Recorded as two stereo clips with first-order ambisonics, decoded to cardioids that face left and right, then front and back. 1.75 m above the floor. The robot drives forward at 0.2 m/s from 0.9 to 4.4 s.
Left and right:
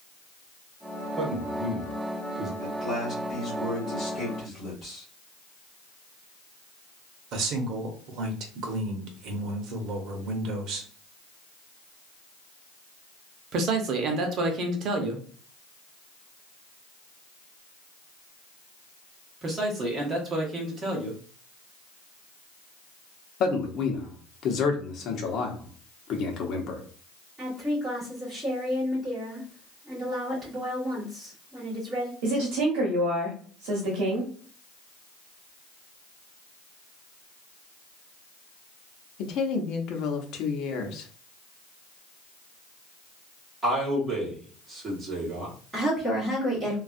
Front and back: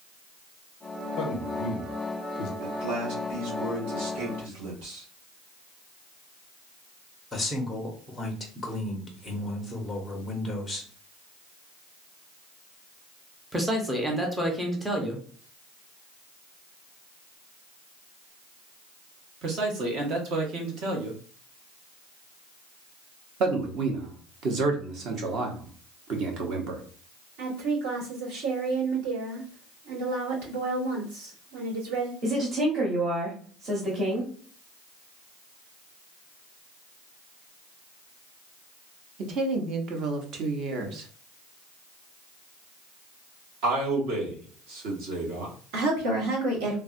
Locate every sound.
1.2 s a man speaking: 15° right, 1.2 m; by 2.5 s 20° right, 0.9 m
2.6 s a man speaking: 175° left, 1.7 m
7.3 s a man speaking: 85° right, 0.7 m
13.5 s a man speaking: 100° right, 0.6 m
19.4 s a man speaking: 155° right, 1.0 m
23.4 s a man speaking: 140° left, 0.8 m
27.4 s a woman speaking: 175° right, 2 m
32.2 s a woman speaking: 115° right, 0.9 m
39.2 s a woman speaking: 130° left, 0.7 m
43.6 s a man speaking: 165° right, 1.5 m
45.7 s a woman speaking: 170° right, 1.7 m